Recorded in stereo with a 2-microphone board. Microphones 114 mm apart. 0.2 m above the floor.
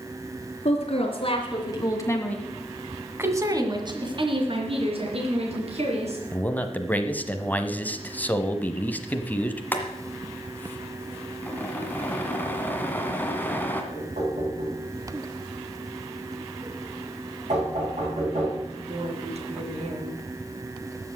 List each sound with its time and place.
0.7 s a woman speaking: 60° left (ahead or behind), 3 m; by 6.2 s 65° right (ahead or behind), 5 m
6.3 s a man speaking: 15° left (ahead or behind), 1.0 m
9.7 s boiling: 15° left (ahead or behind), 1.7 m
13.9 s knocking: 80° right, 8 m
18.8 s a woman speaking: 65° right (ahead or behind), 3.5 m